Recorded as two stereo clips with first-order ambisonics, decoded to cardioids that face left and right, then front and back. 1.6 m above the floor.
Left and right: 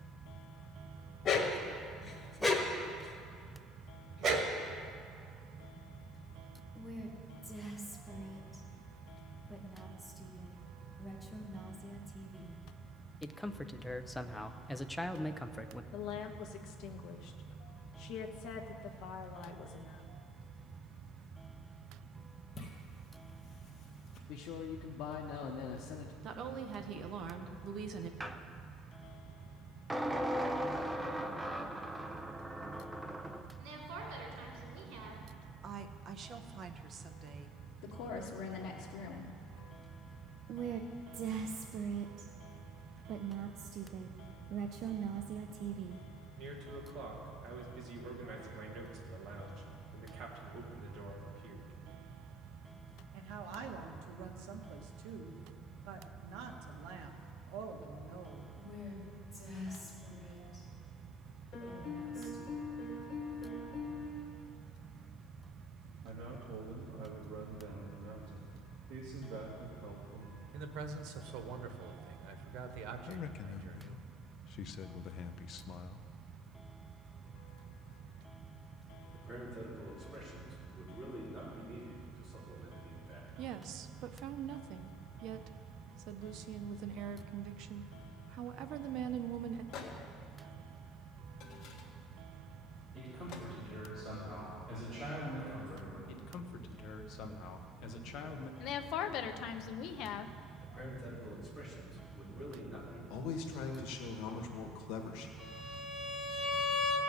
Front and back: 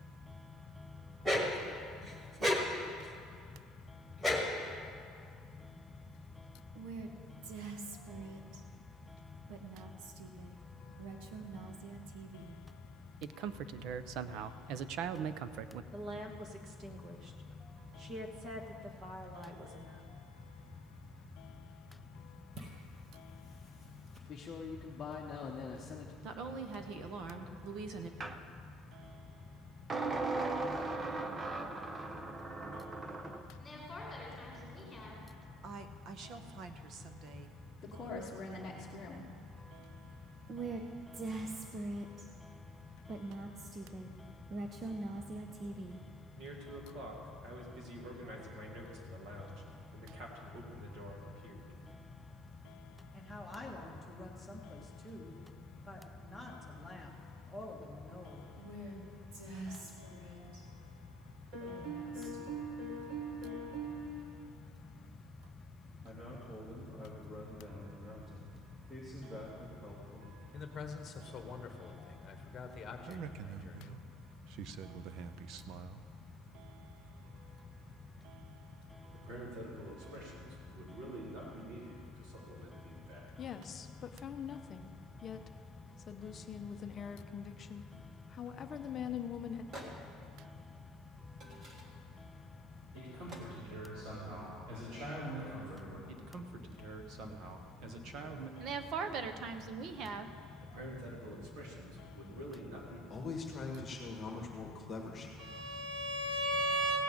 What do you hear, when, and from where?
1.2 s a dog barking: 115° left, 1.6 m; by 4.5 s 100° right, 1.7 m
6.8 s a woman speaking: straight behind, 1.4 m
13.2 s a man speaking: 175° left, 0.5 m
15.9 s a woman speaking: 120° left, 1.3 m
22.6 s footsteps: 155° left, 2 m; by 24.2 s 120° left, 2 m
24.3 s a man speaking: 65° left, 0.9 m
26.2 s a woman speaking: 140° right, 0.9 m
28.2 s a squeak: 165° right, 0.5 m
33.6 s a woman speaking: 80° right, 3.5 m
35.6 s a woman speaking: 145° right, 0.7 m
37.8 s a woman speaking: 75° left, 1.3 m
40.5 s a woman speaking: 125° right, 0.6 m
46.4 s a man speaking: 140° right, 2.5 m
53.1 s a woman speaking: 95° right, 1.5 m
58.6 s a woman speaking: 175° left, 4.5 m
61.5 s a piano: 140° left, 1.5 m
66.0 s a man speaking: 110° right, 2 m
70.5 s a man speaking: 65° right, 1.3 m
73.1 s a man speaking: 140° left, 0.6 m
79.1 s a man speaking: 160° right, 4 m
83.4 s a woman speaking: 60° right, 0.7 m
89.7 s a microwave: 125° left, 1.6 m
92.9 s a man speaking: 170° right, 5 m
96.1 s a man speaking: 130° left, 1.2 m
98.6 s a woman speaking: 130° left, 0.8 m
100.6 s a man speaking: straight behind, 3 m
103.1 s a man speaking: 70° left, 1.5 m
105.4 s a violin: straight behind, 2.5 m